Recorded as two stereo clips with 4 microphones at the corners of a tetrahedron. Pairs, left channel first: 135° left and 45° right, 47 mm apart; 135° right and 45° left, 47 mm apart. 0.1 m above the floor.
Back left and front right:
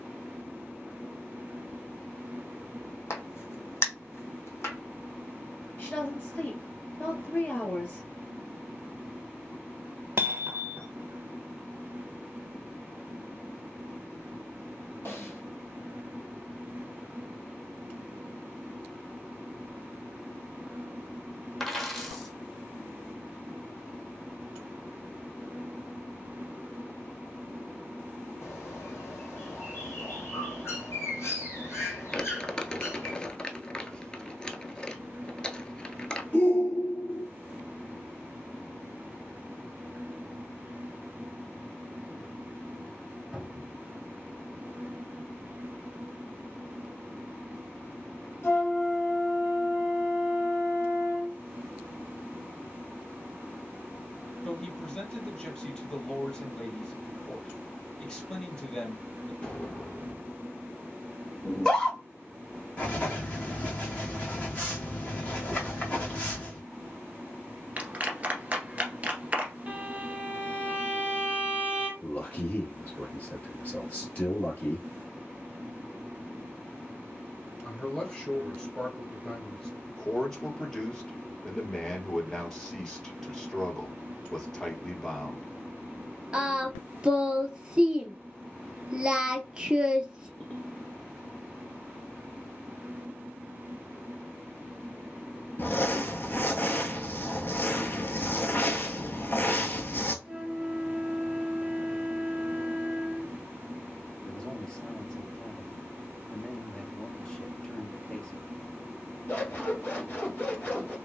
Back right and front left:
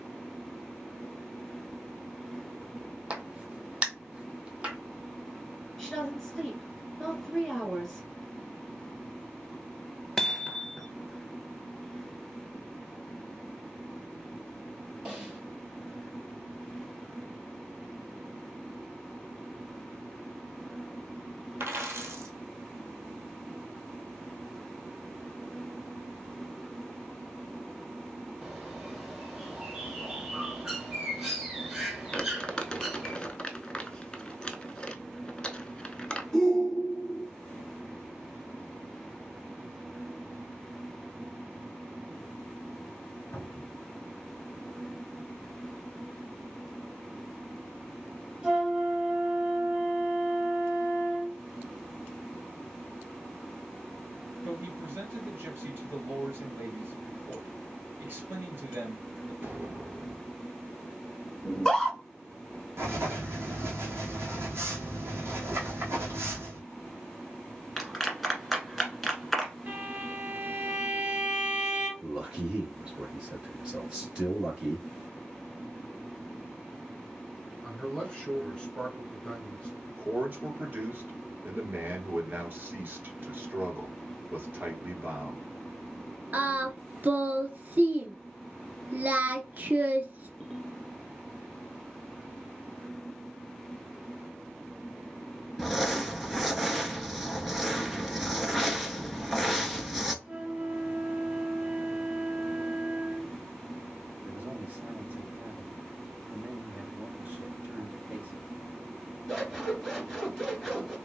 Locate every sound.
3.1 s a crack: 105° left, 1.1 m
5.8 s a woman speaking: 140° left, 1.6 m
10.2 s hammering: 55° right, 0.7 m
15.1 s a snare drum: 110° left, 2 m
21.6 s a dropped coin: 50° left, 1.4 m
28.4 s a bird: 120° left, 2 m
32.1 s crumpling: straight behind, 0.6 m
36.3 s a shout: 145° left, 1.4 m
43.3 s a cupboard door: 120° right, 0.9 m
48.4 s a flute: 115° left, 2.5 m
54.4 s a man speaking: 60° left, 2.0 m
59.4 s an explosion: 75° left, 1.8 m
61.5 s a scream: 175° left, 1.1 m
62.8 s writing: 70° left, 1.4 m
67.8 s a clap: 45° right, 1.3 m
69.7 s a violin: 5° left, 1.5 m
72.0 s a man speaking: 105° left, 2 m
77.6 s a man speaking: 175° right, 1.6 m
79.9 s a man speaking: 60° left, 1.7 m
86.3 s singing: 15° left, 0.7 m
90.4 s a ringtone: 175° left, 1.2 m
95.6 s crumpling: 135° left, 0.6 m
100.2 s a flute: 10° left, 0.6 m
104.2 s a man speaking: 65° left, 1.6 m
109.3 s scissors: 130° left, 2 m